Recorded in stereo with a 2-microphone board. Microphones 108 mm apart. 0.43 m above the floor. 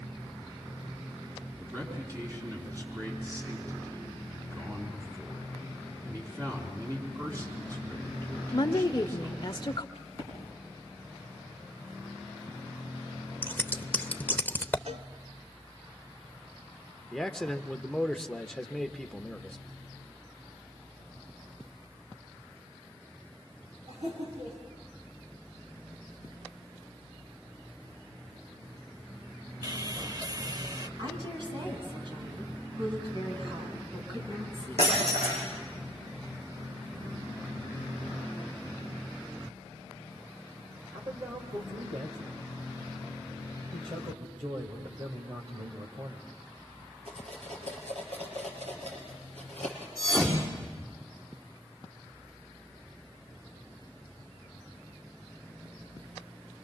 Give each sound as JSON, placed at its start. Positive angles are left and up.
{"t": 1.6, "sound": "a man speaking", "side_deg": -30, "distance_m": 4.0}
{"t": 8.5, "sound": "a woman speaking", "side_deg": 45, "distance_m": 1.0}
{"t": 9.9, "sound": "a crack", "side_deg": -65, "distance_m": 9.0}
{"t": 13.4, "sound": "scissors", "side_deg": 20, "distance_m": 0.7}
{"t": 14.9, "sound": "a cowbell", "side_deg": -70, "distance_m": 0.6}
{"t": 17.1, "sound": "a man speaking", "side_deg": 5, "distance_m": 0.9}
{"t": 23.9, "sound": "laughter", "side_deg": -75, "distance_m": 7.5}
{"t": 29.6, "sound": "sawing", "side_deg": -35, "distance_m": 0.6}
{"t": 31.0, "sound": "a woman speaking", "side_deg": -50, "distance_m": 4.5}
{"t": 34.8, "sound": "breaking glass", "side_deg": -90, "distance_m": 7.5}
{"t": 40.9, "sound": "a man speaking", "side_deg": -45, "distance_m": 2.0}
{"t": 47.1, "sound": "cutlery clinking", "side_deg": -75, "distance_m": 5.5}
{"t": 50.0, "sound": "a thud", "side_deg": -35, "distance_m": 5.5}